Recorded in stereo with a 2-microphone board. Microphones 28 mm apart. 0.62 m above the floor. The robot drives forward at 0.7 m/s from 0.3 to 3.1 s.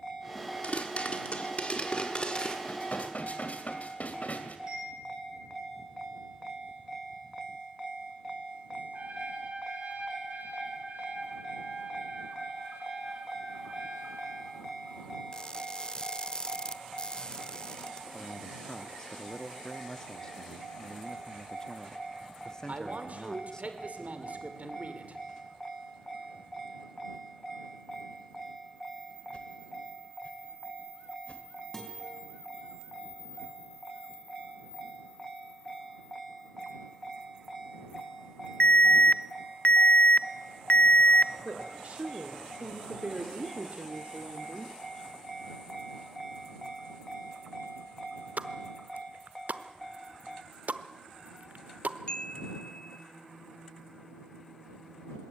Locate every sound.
0.6 s a pop: 50° left (ahead or behind), 1.6 m; by 2.5 s 35° left (ahead or behind), 2 m
2.6 s dishes clattering: 70° left (ahead or behind), 2 m; by 4.6 s 60° left (ahead or behind), 2 m
4.7 s a chime: 20° right (ahead or behind), 6.5 m
8.9 s a trumpet: 80° right, 4.5 m
15.3 s crushing: 30° left (ahead or behind), 0.6 m
18.1 s a man speaking: 20° left (ahead or behind), 0.7 m
22.7 s a man speaking: 65° right (ahead or behind), 2.5 m
29.3 s a whoosh: 50° left (ahead or behind), 1.6 m
31.7 s a guitar: 15° left (ahead or behind), 4 m
38.6 s an alarm: 60° left (ahead or behind), 0.6 m
41.5 s a woman speaking: 60° right (ahead or behind), 1.6 m
48.4 s a pop: 75° right (ahead or behind), 0.8 m
52.1 s a chime: 40° left (ahead or behind), 0.8 m